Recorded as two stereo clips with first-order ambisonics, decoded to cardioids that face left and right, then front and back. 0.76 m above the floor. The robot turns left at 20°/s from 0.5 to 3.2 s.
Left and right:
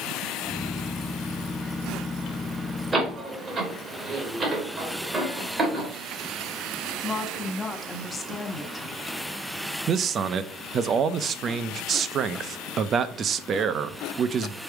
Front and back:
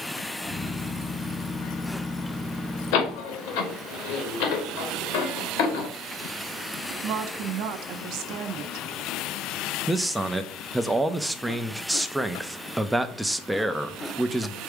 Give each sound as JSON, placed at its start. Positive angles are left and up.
{"t": 2.9, "sound": "a door slam", "azimuth_deg": -15, "distance_m": 2.0}
{"t": 7.0, "sound": "a woman speaking", "azimuth_deg": 165, "distance_m": 1.0}
{"t": 9.9, "sound": "a man speaking", "azimuth_deg": -100, "distance_m": 0.6}